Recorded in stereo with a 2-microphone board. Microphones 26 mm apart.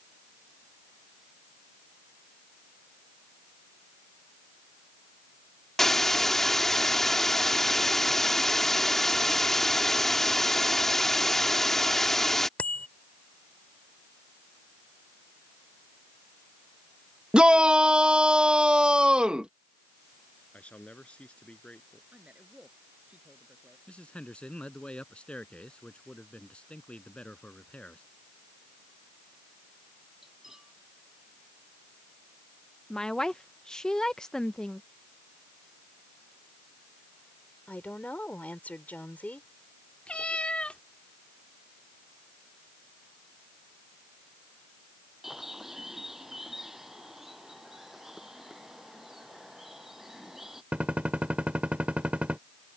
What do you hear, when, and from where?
5.8 s a hiss: 10° left (ahead or behind)
12.6 s a bicycle bell: 60° left (ahead or behind)
17.3 s a shout: 40° right (ahead or behind)
20.5 s a man speaking: 50° left (ahead or behind)
22.1 s a man speaking: 60° right (ahead or behind)
23.9 s a man speaking: 40° left (ahead or behind)
30.2 s cutlery clinking: 20° right (ahead or behind)
32.9 s a woman speaking: 25° left (ahead or behind)
37.7 s a woman speaking: 80° left
40.1 s a cat meowing: 50° left (ahead or behind)
45.2 s a bird: 15° right (ahead or behind)
50.7 s a gunshot: 60° right (ahead or behind)